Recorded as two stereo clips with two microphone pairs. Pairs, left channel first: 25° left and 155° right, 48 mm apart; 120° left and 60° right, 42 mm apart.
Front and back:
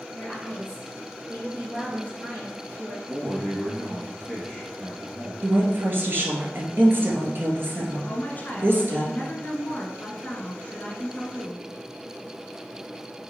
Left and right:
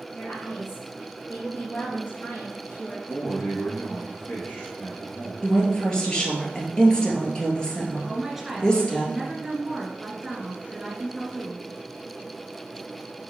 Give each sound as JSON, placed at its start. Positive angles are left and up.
{"t": 0.1, "sound": "a woman speaking", "azimuth_deg": 100, "distance_m": 2.0}
{"t": 3.1, "sound": "a man speaking", "azimuth_deg": 120, "distance_m": 1.9}
{"t": 5.4, "sound": "a woman speaking", "azimuth_deg": -175, "distance_m": 1.9}
{"t": 8.1, "sound": "a woman speaking", "azimuth_deg": 20, "distance_m": 1.6}